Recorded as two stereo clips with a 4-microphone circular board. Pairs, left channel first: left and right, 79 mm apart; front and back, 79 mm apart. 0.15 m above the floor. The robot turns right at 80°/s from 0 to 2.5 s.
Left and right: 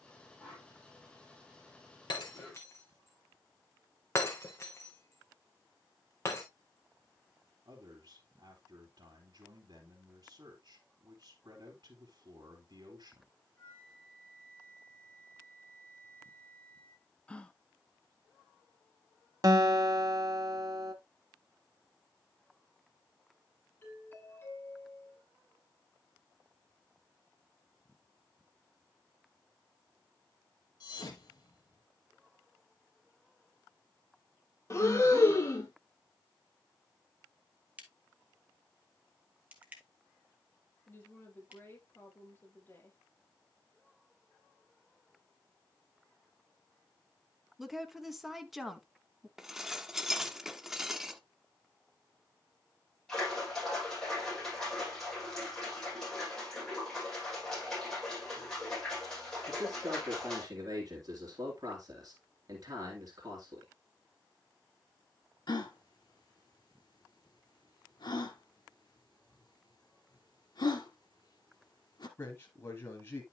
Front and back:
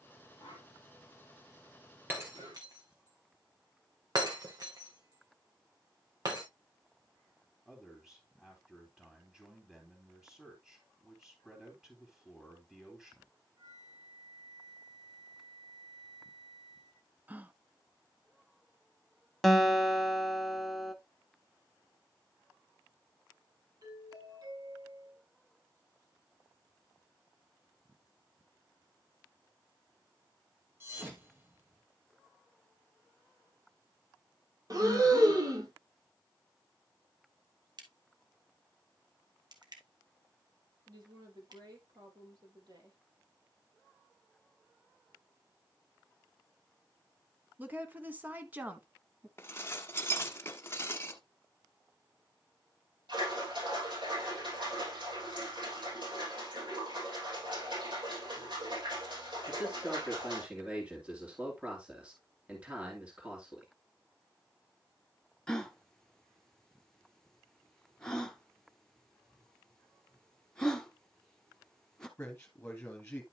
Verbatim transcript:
Others, after a time, joined them in their search, which spread out to the floor of the ocean. It is one of the grave problems of the day. Look out for the side jump. To start replenishing of agents is a slow process, and time is costly. French, Wajanji.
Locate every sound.
0.4 s a whoosh: 5° left, 9.5 m; by 2.6 s 170° left, 9.5 m
2.1 s breaking glass: 115° left, 2.5 m; by 6.4 s 145° left, 2.5 m
7.7 s a man speaking: 100° right, 3 m
13.6 s a flute: 155° left, 3 m
17.3 s a gasp: 145° left, 0.6 m
19.4 s a guitar: 90° right, 1.0 m
23.8 s a doorbell: 150° left, 5 m
30.8 s a thud: 120° left, 1.9 m
34.7 s breathing: 140° left, 1.6 m
37.8 s a crack: 160° right, 1.7 m
40.9 s a woman speaking: 150° left, 3.5 m
47.6 s a woman speaking: 170° right, 1.1 m
49.4 s dishes clattering: 10° right, 0.8 m
53.1 s a splash: 175° left, 6.5 m
59.5 s a man speaking: 110° right, 3 m
65.5 s a gasp: 80° left, 1.3 m
72.2 s a man speaking: 60° left, 1.9 m